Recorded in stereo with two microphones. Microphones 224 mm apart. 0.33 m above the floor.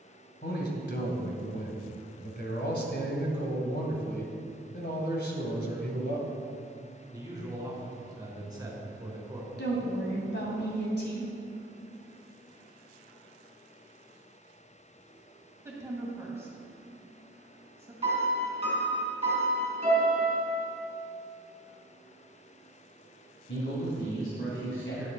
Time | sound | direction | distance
0.4 | a man speaking | 50° left (ahead or behind) | 2 m
7.1 | a man speaking | 15° right (ahead or behind) | 3.5 m
9.6 | a woman speaking | 50° left (ahead or behind) | 2.5 m
15.7 | a woman speaking | 10° right (ahead or behind) | 2.5 m
18.0 | a piano | 25° right (ahead or behind) | 3 m
23.5 | a man speaking | 60° left (ahead or behind) | 2 m